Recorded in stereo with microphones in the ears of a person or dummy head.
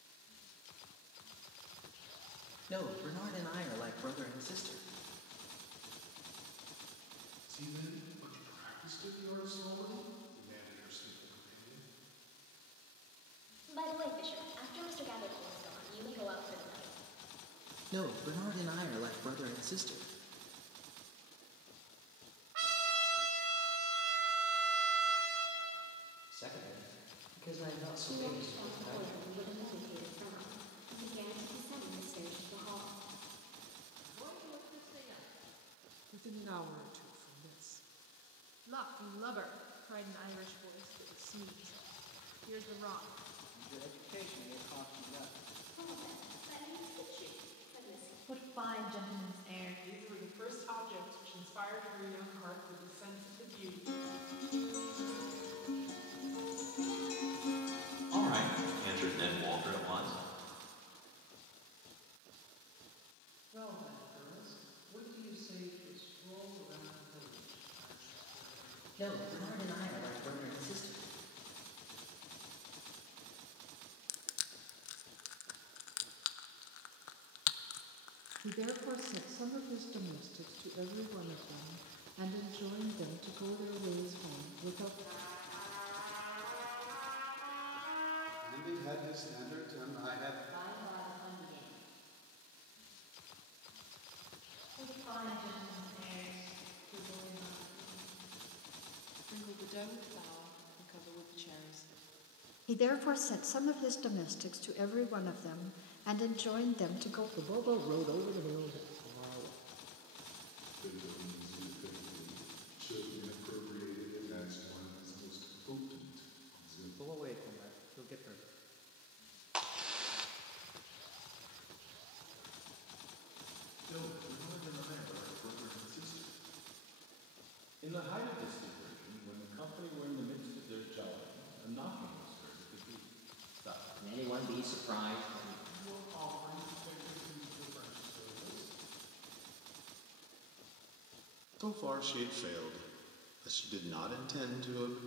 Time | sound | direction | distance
2.7 | a man speaking | 10° left (ahead or behind) | 1.7 m
7.5 | a man speaking | 75° right (ahead or behind) | 4 m
13.7 | a woman speaking | 5° left (ahead or behind) | 2.5 m
17.9 | a man speaking | 15° right (ahead or behind) | 0.7 m
22.5 | a trumpet | 55° right (ahead or behind) | 1.2 m
26.3 | a man speaking | 25° left (ahead or behind) | 4.5 m
28.1 | a woman speaking | 50° right (ahead or behind) | 2.5 m
34.0 | a woman speaking | 30° right (ahead or behind) | 2.0 m
36.1 | a woman speaking | 55° right (ahead or behind) | 0.7 m
38.7 | a woman speaking | 70° right (ahead or behind) | 1.0 m
43.5 | a man speaking | 35° left (ahead or behind) | 1.4 m
45.7 | a woman speaking | 60° left (ahead or behind) | 4 m
48.3 | a woman speaking | 5° right (ahead or behind) | 1.3 m
49.8 | a woman speaking | 5° right (ahead or behind) | 4.5 m
53.9 | a guitar | 85° left | 1.8 m
58.1 | a man speaking | 20° right (ahead or behind) | 2.5 m
63.5 | a woman speaking | 20° right (ahead or behind) | 5.5 m
69.0 | a man speaking | 20° left (ahead or behind) | 5.5 m
74.1 | crushing | 70° left (ahead or behind) | 0.5 m
78.4 | a woman speaking | 60° right (ahead or behind) | 0.6 m
85.0 | a trumpet | 65° right (ahead or behind) | 4.5 m
88.4 | a man speaking | 20° right (ahead or behind) | 3 m
90.5 | a woman speaking | 60° right (ahead or behind) | 2.5 m
94.8 | a woman speaking | 5° left (ahead or behind) | 5 m
99.3 | a woman speaking | 40° left (ahead or behind) | 1.2 m
102.7 | a woman speaking | 70° left (ahead or behind) | 0.7 m
107.4 | a man speaking | 50° right (ahead or behind) | 0.5 m
110.8 | a man speaking | 50° left (ahead or behind) | 3.5 m
117.0 | a man speaking | centre (ahead or behind) | 0.8 m
119.5 | a crack | centre (ahead or behind) | 0.6 m
123.9 | a man speaking | 70° left (ahead or behind) | 1.9 m
127.8 | a man speaking | 45° right (ahead or behind) | 1.8 m
134.0 | a man speaking | 45° right (ahead or behind) | 0.9 m
135.7 | a man speaking | 25° right (ahead or behind) | 5 m
141.6 | a man speaking | 20° right (ahead or behind) | 1.0 m